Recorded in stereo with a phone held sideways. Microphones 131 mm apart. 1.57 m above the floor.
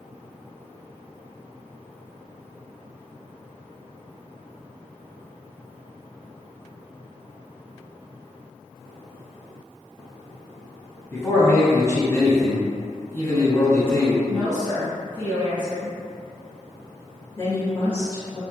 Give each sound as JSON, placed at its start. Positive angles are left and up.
{"t": 11.1, "sound": "a man speaking", "side_deg": 20, "distance_m": 0.7}
{"t": 14.3, "sound": "a woman speaking", "side_deg": 35, "distance_m": 1.6}
{"t": 17.4, "sound": "a woman speaking", "side_deg": 40, "distance_m": 1.6}